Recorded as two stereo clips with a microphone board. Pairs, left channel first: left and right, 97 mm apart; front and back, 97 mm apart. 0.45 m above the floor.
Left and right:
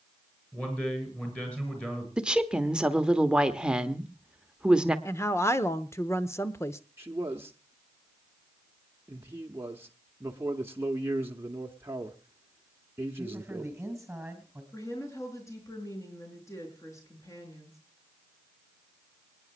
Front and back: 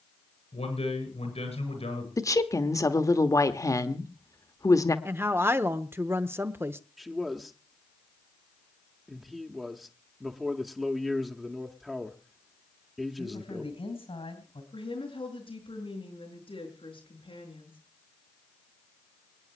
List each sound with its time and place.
0.5 s a man speaking: 10° left, 6 m
2.2 s a woman speaking: 15° right, 1.2 m
5.0 s a woman speaking: 130° left, 0.8 m
7.0 s a man speaking: 95° right, 1.0 m
13.2 s a man speaking: 10° right, 3 m
14.7 s a woman speaking: 30° left, 5.5 m